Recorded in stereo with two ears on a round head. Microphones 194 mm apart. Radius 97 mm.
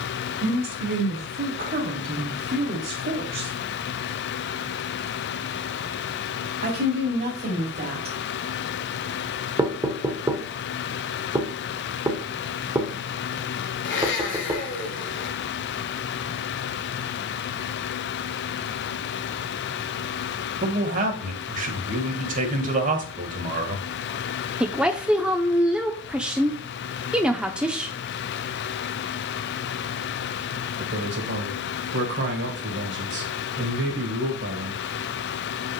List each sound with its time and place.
0.4 s a woman speaking: 50° right (ahead or behind), 3 m
6.6 s a woman speaking: 50° right (ahead or behind), 3 m
9.6 s knocking: 15° right (ahead or behind), 1.4 m
13.8 s a blender: 55° left (ahead or behind), 1.3 m
20.6 s a man speaking: 40° right (ahead or behind), 1.7 m
24.6 s a woman speaking: 5° right (ahead or behind), 0.7 m
30.8 s a man speaking: 60° right (ahead or behind), 2.5 m